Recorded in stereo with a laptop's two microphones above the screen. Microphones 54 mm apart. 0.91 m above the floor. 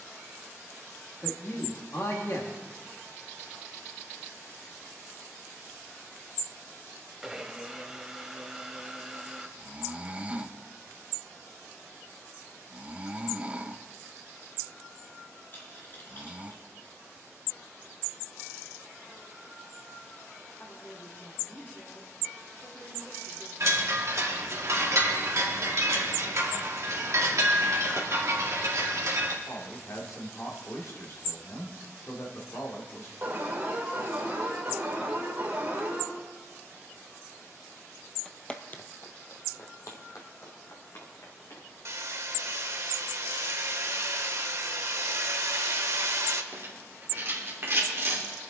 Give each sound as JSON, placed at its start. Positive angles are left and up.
{"t": 1.2, "sound": "a man speaking", "side_deg": 55, "distance_m": 1.6}
{"t": 7.2, "sound": "a blender", "side_deg": -10, "distance_m": 1.0}
{"t": 9.6, "sound": "snoring", "side_deg": -20, "distance_m": 0.8}
{"t": 15.5, "sound": "a dropped coin", "side_deg": 40, "distance_m": 2.5}
{"t": 20.6, "sound": "a woman speaking", "side_deg": 35, "distance_m": 2.0}
{"t": 23.6, "sound": "a chime", "side_deg": -60, "distance_m": 1.6}
{"t": 29.5, "sound": "a man speaking", "side_deg": 60, "distance_m": 2.0}
{"t": 33.2, "sound": "an alarm", "side_deg": -30, "distance_m": 2.5}
{"t": 38.2, "sound": "footsteps", "side_deg": 5, "distance_m": 1.3}
{"t": 41.9, "sound": "hammering", "side_deg": -60, "distance_m": 1.2}
{"t": 46.5, "sound": "a rattle", "side_deg": -45, "distance_m": 2.5}